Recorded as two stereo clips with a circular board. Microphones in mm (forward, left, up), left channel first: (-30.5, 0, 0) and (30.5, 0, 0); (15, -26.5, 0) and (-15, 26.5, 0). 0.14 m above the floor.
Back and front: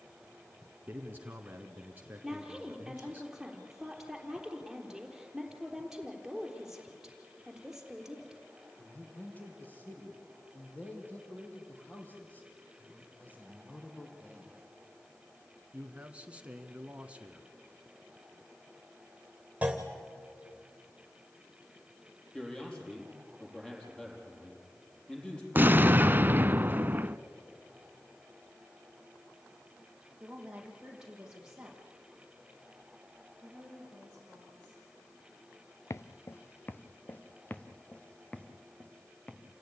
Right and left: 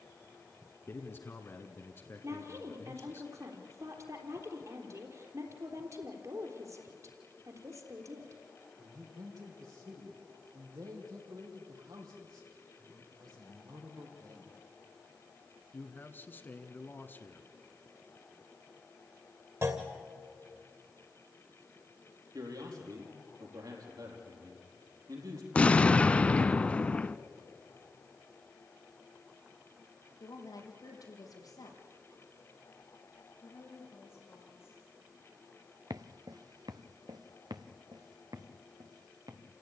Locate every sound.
0.9 s a man speaking: 40° right, 1.3 m
2.2 s a woman speaking: 85° left, 3.5 m
8.8 s a man speaking: 120° left, 6 m
15.7 s a man speaking: 50° right, 1.4 m
19.6 s a clunk: 70° left, 3 m
22.3 s a man speaking: 100° left, 5 m
25.6 s an explosion: 10° right, 0.5 m
30.2 s a woman speaking: 75° right, 5.5 m
33.4 s a woman speaking: 110° right, 5.5 m
35.9 s footsteps: 140° left, 0.8 m; by 39.4 s 110° left, 2.5 m